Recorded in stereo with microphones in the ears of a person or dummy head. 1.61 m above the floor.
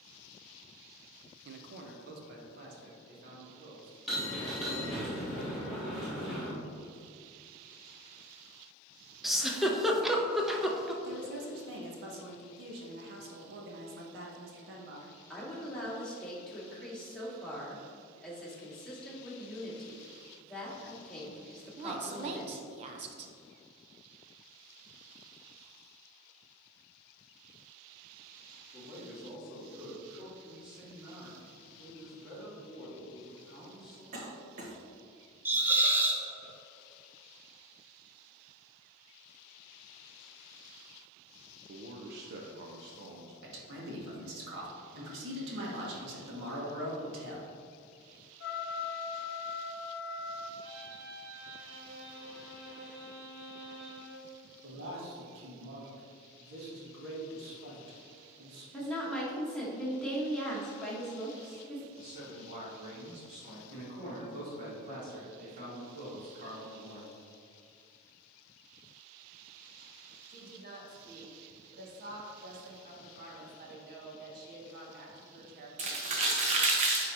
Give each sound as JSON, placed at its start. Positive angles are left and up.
{"t": 1.4, "sound": "a man speaking", "side_deg": -65, "distance_m": 0.5}
{"t": 4.1, "sound": "a bell", "side_deg": 0, "distance_m": 1.6}
{"t": 9.2, "sound": "a giggle", "side_deg": -5, "distance_m": 0.7}
{"t": 11.0, "sound": "a woman speaking", "side_deg": -70, "distance_m": 1.5}
{"t": 15.3, "sound": "a woman speaking", "side_deg": 5, "distance_m": 2.0}
{"t": 21.8, "sound": "a woman speaking", "side_deg": -40, "distance_m": 0.6}
{"t": 28.7, "sound": "a man speaking", "side_deg": -10, "distance_m": 2.0}
{"t": 34.1, "sound": "a cough", "side_deg": -50, "distance_m": 1.3}
{"t": 35.5, "sound": "a hiss", "side_deg": -15, "distance_m": 1.0}
{"t": 41.7, "sound": "a man speaking", "side_deg": -55, "distance_m": 0.6}
{"t": 43.4, "sound": "a man speaking", "side_deg": -75, "distance_m": 1.9}
{"t": 48.4, "sound": "a trumpet", "side_deg": 75, "distance_m": 0.7}
{"t": 50.6, "sound": "a violin", "side_deg": -70, "distance_m": 1.9}
{"t": 54.6, "sound": "a man speaking", "side_deg": -75, "distance_m": 2.0}
{"t": 58.7, "sound": "a woman speaking", "side_deg": 5, "distance_m": 1.3}
{"t": 62.0, "sound": "a man speaking", "side_deg": -45, "distance_m": 1.9}
{"t": 63.7, "sound": "a man speaking", "side_deg": -50, "distance_m": 2.0}
{"t": 70.3, "sound": "a woman speaking", "side_deg": -55, "distance_m": 1.8}
{"t": 75.8, "sound": "crumpling", "side_deg": -40, "distance_m": 0.9}